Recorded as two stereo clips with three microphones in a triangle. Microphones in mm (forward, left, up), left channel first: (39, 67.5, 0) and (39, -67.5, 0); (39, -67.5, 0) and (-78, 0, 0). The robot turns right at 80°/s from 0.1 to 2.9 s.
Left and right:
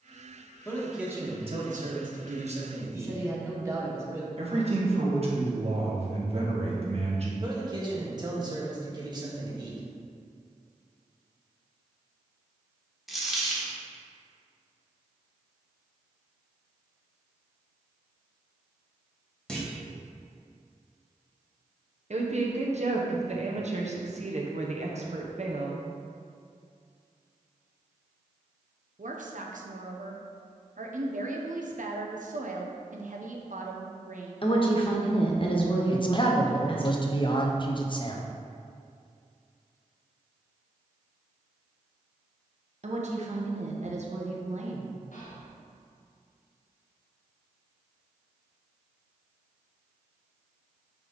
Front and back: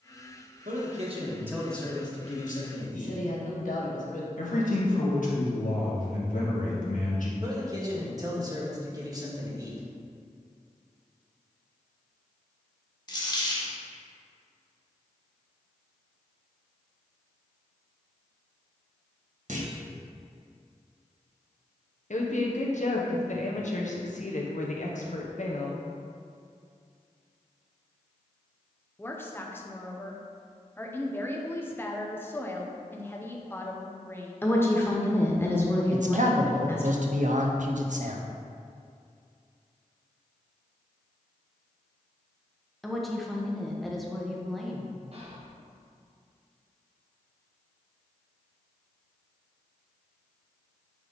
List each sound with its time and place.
0.7 s a man speaking: 160° left, 1.5 m; by 3.2 s 20° right, 1.5 m
2.9 s a man speaking: 20° right, 1.7 m
4.4 s a man speaking: 50° right, 1.6 m
7.4 s a man speaking: 145° right, 1.7 m
13.1 s a dropped coin: straight ahead, 1.3 m
19.5 s a clunk: 175° left, 1.4 m
22.1 s a woman speaking: 55° right, 1.1 m
29.0 s a woman speaking: 105° right, 0.9 m
34.4 s a woman speaking: 40° left, 1.2 m
35.9 s a man speaking: 140° left, 0.8 m
42.8 s a woman speaking: 120° right, 1.2 m
45.1 s whispering: 110° left, 1.6 m